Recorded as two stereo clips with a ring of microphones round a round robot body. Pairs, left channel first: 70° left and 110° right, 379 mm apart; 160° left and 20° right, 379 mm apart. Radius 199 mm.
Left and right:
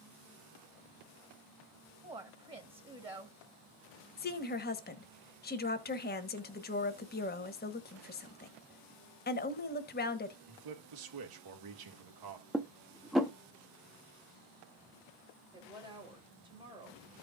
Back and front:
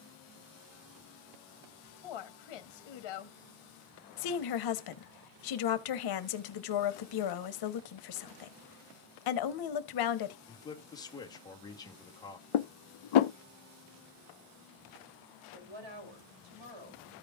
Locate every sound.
2.0 s a woman speaking: 170° left, 1.2 m
4.2 s a woman speaking: 130° left, 1.2 m
10.5 s a man speaking: 125° right, 1.8 m
12.5 s dishes clattering: 160° left, 0.7 m
15.5 s a woman speaking: 35° right, 4 m